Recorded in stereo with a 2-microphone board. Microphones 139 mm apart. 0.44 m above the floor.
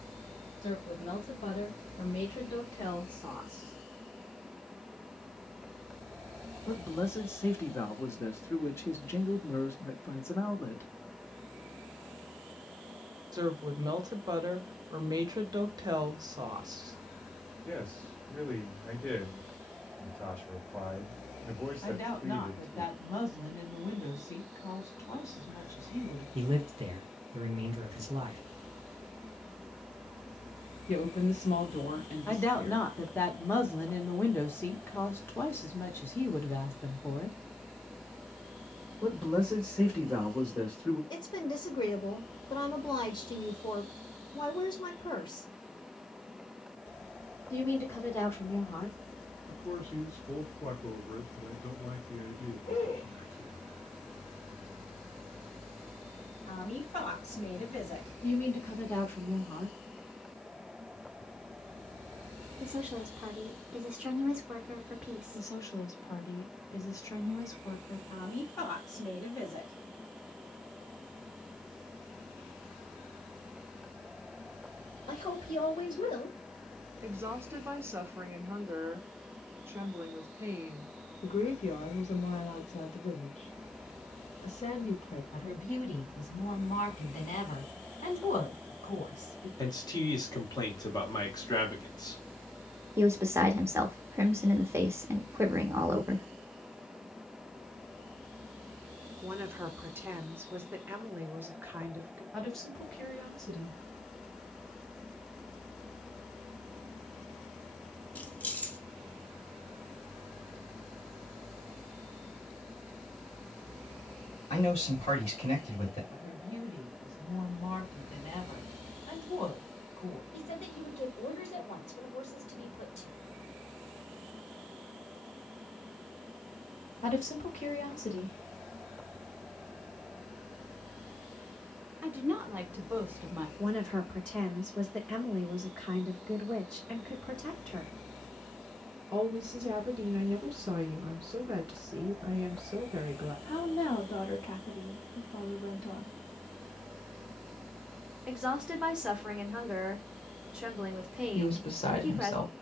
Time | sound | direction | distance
0.6 | a woman speaking | 70° left (ahead or behind) | 2 m
6.7 | a man speaking | 20° left (ahead or behind) | 0.8 m
13.3 | a woman speaking | 30° right (ahead or behind) | 0.8 m
17.6 | a man speaking | 10° left (ahead or behind) | 1.2 m
21.8 | a woman speaking | 20° left (ahead or behind) | 1.6 m
26.4 | a man speaking | 30° right (ahead or behind) | 0.9 m
30.9 | a woman speaking | 60° left (ahead or behind) | 1.5 m
32.3 | a woman speaking | 15° left (ahead or behind) | 0.8 m
39.0 | a man speaking | 5° left (ahead or behind) | 1.2 m
41.1 | a woman speaking | 35° left (ahead or behind) | 1.2 m
47.5 | a woman speaking | 20° left (ahead or behind) | 1.3 m
49.5 | a man speaking | 20° left (ahead or behind) | 1.1 m
52.7 | a man speaking | 55° left (ahead or behind) | 2 m
56.5 | a woman speaking | 60° left (ahead or behind) | 2.5 m
58.2 | a woman speaking | 15° left (ahead or behind) | 1.2 m
62.6 | a woman speaking | 10° right (ahead or behind) | 0.8 m
65.3 | a woman speaking | 25° left (ahead or behind) | 0.9 m
68.1 | a woman speaking | 25° left (ahead or behind) | 1.3 m
75.1 | a woman speaking | 50° left (ahead or behind) | 1.9 m
77.0 | a woman speaking | 15° right (ahead or behind) | 0.7 m
81.2 | a woman speaking | 55° left (ahead or behind) | 1.6 m
85.3 | a woman speaking | 60° left (ahead or behind) | 2 m
89.6 | a man speaking | 30° left (ahead or behind) | 1.3 m
93.0 | a woman speaking | 20° right (ahead or behind) | 0.7 m
99.2 | a woman speaking | 15° right (ahead or behind) | 0.8 m
102.3 | a woman speaking | 5° left (ahead or behind) | 1.9 m
108.2 | keys jangling | 10° left (ahead or behind) | 0.6 m
114.5 | a man speaking | 50° left (ahead or behind) | 2 m
116.1 | a woman speaking | 50° left (ahead or behind) | 2.0 m
120.3 | a woman speaking | 60° left (ahead or behind) | 2 m
127.0 | a woman speaking | 65° left (ahead or behind) | 2 m
132.0 | a woman speaking | 15° right (ahead or behind) | 0.9 m
133.6 | a woman speaking | 10° left (ahead or behind) | 1.2 m
139.1 | a woman speaking | 20° right (ahead or behind) | 1.3 m
143.4 | a woman speaking | 30° left (ahead or behind) | 1.0 m
148.3 | a woman speaking | 5° right (ahead or behind) | 1.0 m
151.3 | a woman speaking | 45° left (ahead or behind) | 1.4 m